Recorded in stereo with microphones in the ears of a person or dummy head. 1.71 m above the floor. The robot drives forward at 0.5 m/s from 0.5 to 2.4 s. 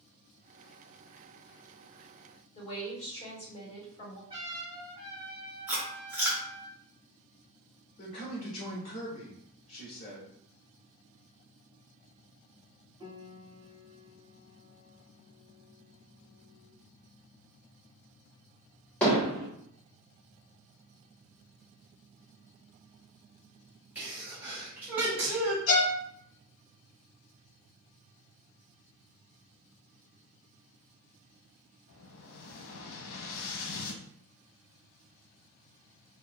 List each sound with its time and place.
2.5 s a woman speaking: 25° left (ahead or behind), 1.4 m
4.3 s a trumpet: 35° right (ahead or behind), 2.0 m
5.7 s chewing: 20° right (ahead or behind), 1.0 m
8.0 s a man speaking: 30° left (ahead or behind), 0.9 m
13.0 s a piano: 35° right (ahead or behind), 1.8 m
19.0 s hammering: centre (ahead or behind), 1.3 m
23.9 s a sneeze: 15° right (ahead or behind), 0.7 m
25.7 s a violin: 65° left (ahead or behind), 1.2 m
31.9 s an explosion: 65° left (ahead or behind), 0.5 m